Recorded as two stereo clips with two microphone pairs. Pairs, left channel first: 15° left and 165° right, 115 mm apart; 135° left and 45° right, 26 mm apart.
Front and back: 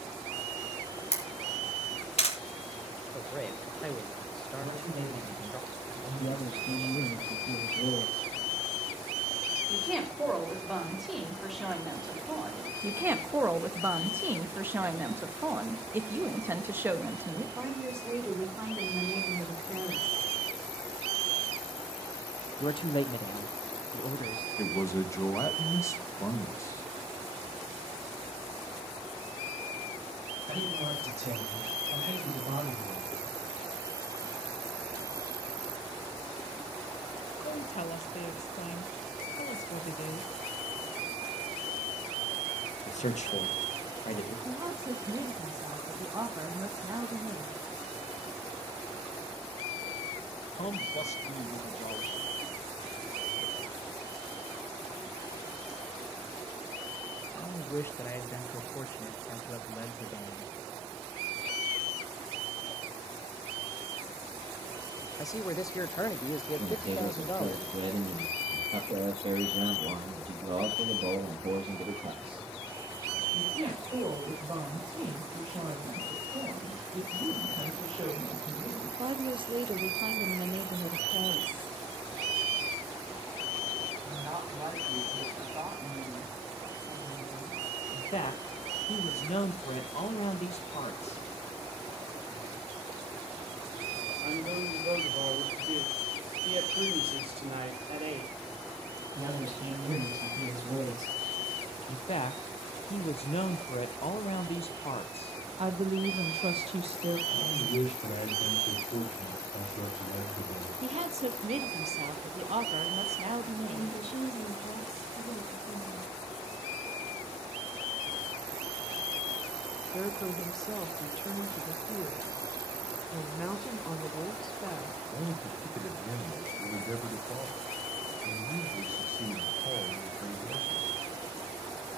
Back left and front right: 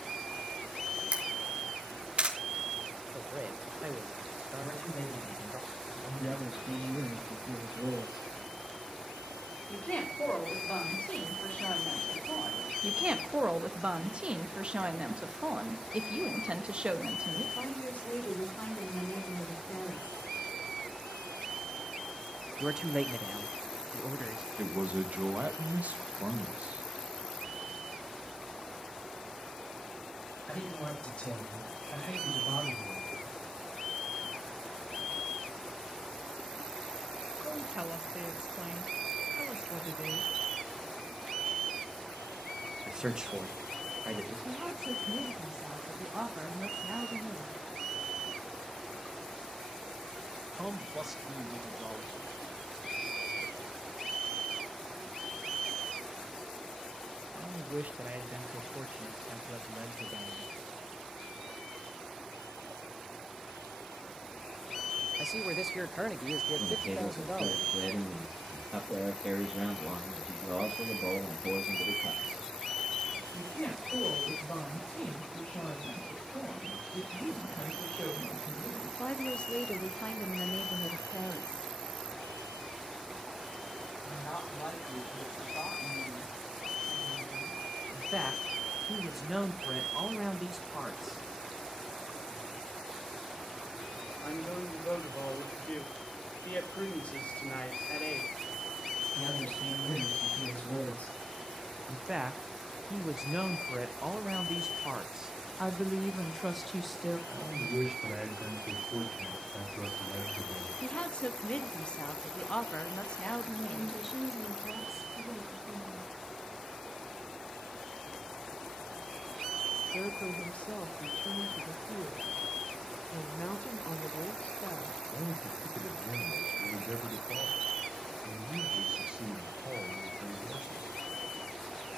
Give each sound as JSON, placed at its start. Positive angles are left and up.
{"t": 1.1, "sound": "a camera shutter", "azimuth_deg": -10, "distance_m": 4.5}
{"t": 3.1, "sound": "a man speaking", "azimuth_deg": -70, "distance_m": 1.1}
{"t": 4.6, "sound": "a man speaking", "azimuth_deg": 170, "distance_m": 5.5}
{"t": 6.2, "sound": "a man speaking", "azimuth_deg": 25, "distance_m": 2.5}
{"t": 9.7, "sound": "a woman speaking", "azimuth_deg": 105, "distance_m": 5.0}
{"t": 12.8, "sound": "a woman speaking", "azimuth_deg": -95, "distance_m": 1.7}
{"t": 17.6, "sound": "a woman speaking", "azimuth_deg": 125, "distance_m": 4.5}
{"t": 22.6, "sound": "a man speaking", "azimuth_deg": 5, "distance_m": 0.7}
{"t": 24.6, "sound": "a man speaking", "azimuth_deg": -50, "distance_m": 1.8}
{"t": 30.5, "sound": "a man speaking", "azimuth_deg": 175, "distance_m": 8.5}
{"t": 37.4, "sound": "a woman speaking", "azimuth_deg": 5, "distance_m": 1.4}
{"t": 42.9, "sound": "a man speaking", "azimuth_deg": 10, "distance_m": 1.9}
{"t": 44.5, "sound": "a woman speaking", "azimuth_deg": -105, "distance_m": 1.9}
{"t": 50.5, "sound": "a man speaking", "azimuth_deg": 30, "distance_m": 1.9}
{"t": 57.4, "sound": "a man speaking", "azimuth_deg": -55, "distance_m": 1.4}
{"t": 65.2, "sound": "a man speaking", "azimuth_deg": 40, "distance_m": 0.6}
{"t": 66.6, "sound": "a man speaking", "azimuth_deg": -135, "distance_m": 2.5}
{"t": 73.3, "sound": "a woman speaking", "azimuth_deg": 140, "distance_m": 7.0}
{"t": 79.0, "sound": "a woman speaking", "azimuth_deg": 165, "distance_m": 0.9}
{"t": 84.0, "sound": "a woman speaking", "azimuth_deg": 130, "distance_m": 10.0}
{"t": 87.9, "sound": "a man speaking", "azimuth_deg": 35, "distance_m": 1.8}
{"t": 94.2, "sound": "a man speaking", "azimuth_deg": 165, "distance_m": 4.0}
{"t": 99.2, "sound": "a man speaking", "azimuth_deg": 135, "distance_m": 7.5}
{"t": 101.9, "sound": "a man speaking", "azimuth_deg": 15, "distance_m": 0.9}
{"t": 105.6, "sound": "a woman speaking", "azimuth_deg": -140, "distance_m": 1.8}
{"t": 107.3, "sound": "a man speaking", "azimuth_deg": 30, "distance_m": 4.5}
{"t": 110.8, "sound": "a woman speaking", "azimuth_deg": 170, "distance_m": 1.6}
{"t": 113.7, "sound": "a woman speaking", "azimuth_deg": 35, "distance_m": 3.0}
{"t": 119.9, "sound": "a woman speaking", "azimuth_deg": 100, "distance_m": 1.4}
{"t": 125.1, "sound": "a man speaking", "azimuth_deg": -90, "distance_m": 1.3}